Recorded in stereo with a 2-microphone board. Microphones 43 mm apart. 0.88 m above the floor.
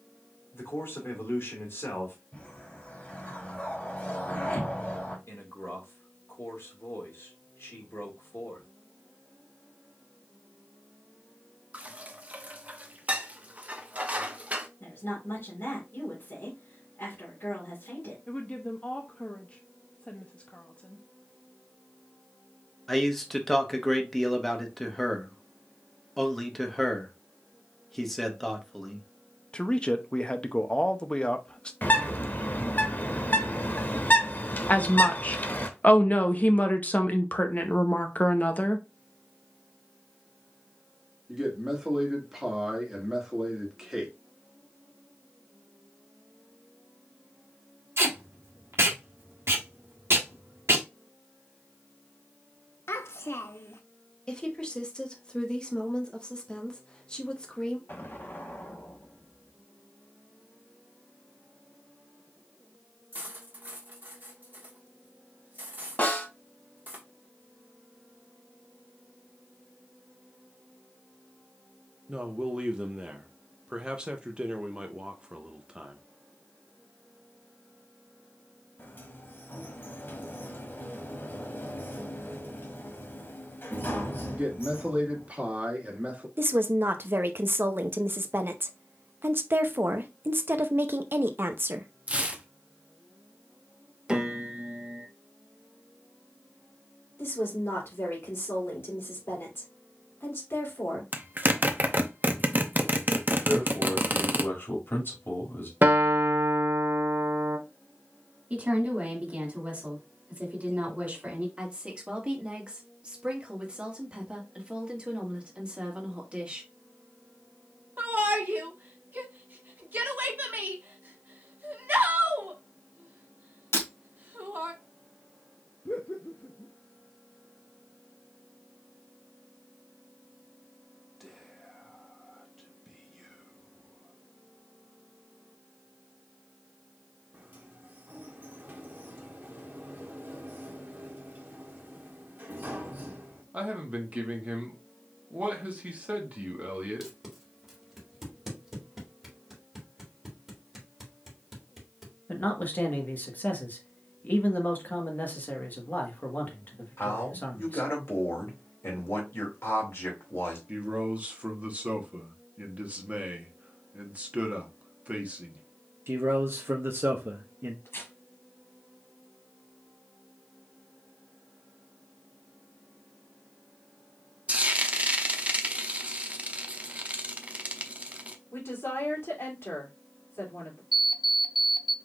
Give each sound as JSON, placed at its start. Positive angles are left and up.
{"t": 0.5, "sound": "a man speaking", "side_deg": 70, "distance_m": 2.5}
{"t": 2.3, "sound": "a whoosh", "side_deg": 30, "distance_m": 2.5}
{"t": 5.3, "sound": "a man speaking", "side_deg": 80, "distance_m": 2.0}
{"t": 11.7, "sound": "dishes clattering", "side_deg": -30, "distance_m": 0.7}
{"t": 14.8, "sound": "a woman speaking", "side_deg": 60, "distance_m": 2.0}
{"t": 18.3, "sound": "a woman speaking", "side_deg": 30, "distance_m": 0.7}
{"t": 22.9, "sound": "a man speaking", "side_deg": 5, "distance_m": 1.1}
{"t": 29.5, "sound": "a man speaking", "side_deg": 20, "distance_m": 0.6}
{"t": 31.8, "sound": "a bird", "side_deg": 40, "distance_m": 0.7}
{"t": 34.7, "sound": "a woman speaking", "side_deg": 40, "distance_m": 0.8}
{"t": 41.3, "sound": "a man speaking", "side_deg": -10, "distance_m": 1.6}
{"t": 48.0, "sound": "tape being pulled", "side_deg": -80, "distance_m": 1.3}
{"t": 52.9, "sound": "a child speaking", "side_deg": 75, "distance_m": 0.7}
{"t": 54.3, "sound": "a woman speaking", "side_deg": 25, "distance_m": 1.3}
{"t": 57.9, "sound": "an explosion", "side_deg": 55, "distance_m": 1.1}
{"t": 63.1, "sound": "cutlery clinking", "side_deg": -45, "distance_m": 1.4}
{"t": 66.0, "sound": "a snare drum", "side_deg": 40, "distance_m": 2.0}
{"t": 72.1, "sound": "a man speaking", "side_deg": -20, "distance_m": 0.6}
{"t": 78.8, "sound": "a sliding door", "side_deg": 55, "distance_m": 1.0}
{"t": 84.3, "sound": "a man speaking", "side_deg": -35, "distance_m": 1.7}
{"t": 86.4, "sound": "a woman speaking", "side_deg": -55, "distance_m": 0.7}
{"t": 92.1, "sound": "tearing paper", "side_deg": -30, "distance_m": 0.7}
{"t": 94.1, "sound": "a piano", "side_deg": -20, "distance_m": 0.8}
{"t": 97.2, "sound": "a woman speaking", "side_deg": 70, "distance_m": 2.5}
{"t": 101.1, "sound": "a zipper", "side_deg": -45, "distance_m": 0.6}
{"t": 103.5, "sound": "a man speaking", "side_deg": 55, "distance_m": 2.0}
{"t": 105.8, "sound": "a guitar", "side_deg": -55, "distance_m": 0.9}
{"t": 108.5, "sound": "a woman speaking", "side_deg": -35, "distance_m": 2.0}
{"t": 111.6, "sound": "a woman speaking", "side_deg": -25, "distance_m": 1.6}
{"t": 118.0, "sound": "a shout", "side_deg": -50, "distance_m": 1.4}
{"t": 123.7, "sound": "breaking glass", "side_deg": 80, "distance_m": 2.0}
{"t": 125.8, "sound": "laughter", "side_deg": 45, "distance_m": 0.6}
{"t": 131.2, "sound": "whispering", "side_deg": 5, "distance_m": 1.2}
{"t": 137.3, "sound": "a sliding door", "side_deg": -50, "distance_m": 1.0}
{"t": 143.5, "sound": "a man speaking", "side_deg": -30, "distance_m": 1.2}
{"t": 147.0, "sound": "tape being pulled", "side_deg": -5, "distance_m": 1.7}
{"t": 152.3, "sound": "a man speaking", "side_deg": 45, "distance_m": 1.2}
{"t": 157.0, "sound": "a man speaking", "side_deg": 75, "distance_m": 2.5}
{"t": 160.7, "sound": "a man speaking", "side_deg": -35, "distance_m": 1.0}
{"t": 166.1, "sound": "a man speaking", "side_deg": -55, "distance_m": 0.6}
{"t": 167.8, "sound": "tearing paper", "side_deg": 65, "distance_m": 1.4}
{"t": 174.5, "sound": "frying", "side_deg": -30, "distance_m": 0.6}
{"t": 178.5, "sound": "a woman speaking", "side_deg": 75, "distance_m": 2.5}
{"t": 180.9, "sound": "an alarm clock", "side_deg": -5, "distance_m": 0.7}